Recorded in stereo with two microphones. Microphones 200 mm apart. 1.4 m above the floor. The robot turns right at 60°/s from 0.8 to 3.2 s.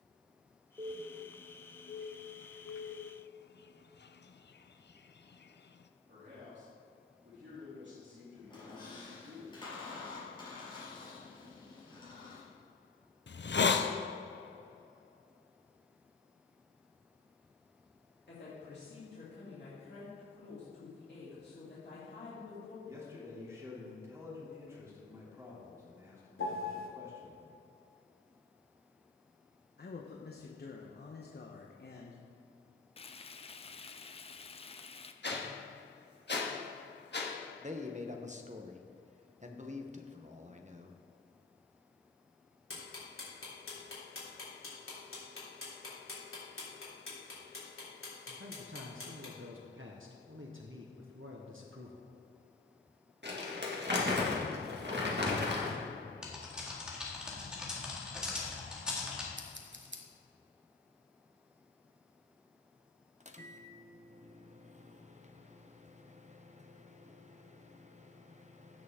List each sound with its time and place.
0.8 s a bird: 20° right (ahead or behind), 0.5 m; by 5.9 s 55° left (ahead or behind), 0.5 m
6.1 s a man speaking: 60° right (ahead or behind), 3 m
8.5 s a squeak: 20° left (ahead or behind), 3.5 m
13.3 s a hiss: 60° left (ahead or behind), 0.7 m
18.3 s a woman speaking: 55° left (ahead or behind), 3 m
22.9 s a man speaking: 15° right (ahead or behind), 3 m
26.4 s a piano: 75° left (ahead or behind), 0.9 m
29.8 s a man speaking: 50° left (ahead or behind), 0.9 m
33.0 s frying: 30° left (ahead or behind), 0.6 m
35.2 s a whoosh: 55° left (ahead or behind), 1.4 m
37.6 s a man speaking: 35° right (ahead or behind), 1.0 m
42.7 s ticking: 80° left, 3.5 m
48.3 s a man speaking: 70° right (ahead or behind), 1.0 m
53.2 s crumpling: 55° right (ahead or behind), 1.8 m
56.2 s typing on a keyboard: 5° right (ahead or behind), 2 m
59.4 s scissors: 60° right (ahead or behind), 1.0 m
63.2 s a microwave: 35° right (ahead or behind), 0.6 m